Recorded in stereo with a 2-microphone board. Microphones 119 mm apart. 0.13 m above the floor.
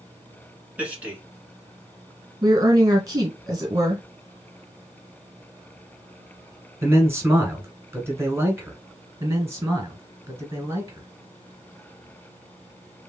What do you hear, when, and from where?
0.8 s a man speaking: 10° right (ahead or behind), 1.1 m
2.4 s a woman speaking: 30° right (ahead or behind), 1.4 m
6.8 s a man speaking: 20° right (ahead or behind), 1.3 m
9.2 s a man speaking: 25° right (ahead or behind), 1.6 m